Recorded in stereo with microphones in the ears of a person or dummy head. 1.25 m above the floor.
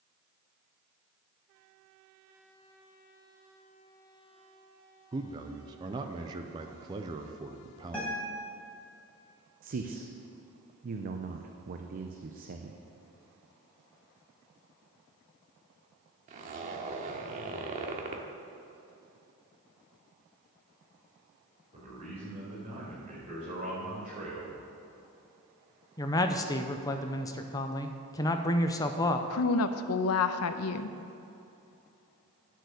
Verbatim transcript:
Food values are not measured by the pleasure afforded the palate. Cease. You know not what it is you say. For the reason that the diamond makers are on my trail. Your Majesty, replied the minister calmly, cannot bring yourself up. Grown-ups will laugh at you.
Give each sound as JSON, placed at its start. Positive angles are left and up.
{"t": 5.1, "sound": "a man speaking", "side_deg": -20, "distance_m": 0.6}
{"t": 7.9, "sound": "a guitar", "side_deg": 10, "distance_m": 2.5}
{"t": 9.6, "sound": "a man speaking", "side_deg": -40, "distance_m": 0.6}
{"t": 16.3, "sound": "a zipper", "side_deg": -40, "distance_m": 1.1}
{"t": 21.7, "sound": "a man speaking", "side_deg": -35, "distance_m": 4.5}
{"t": 26.0, "sound": "a man speaking", "side_deg": 20, "distance_m": 0.6}
{"t": 29.3, "sound": "a woman speaking", "side_deg": 75, "distance_m": 0.7}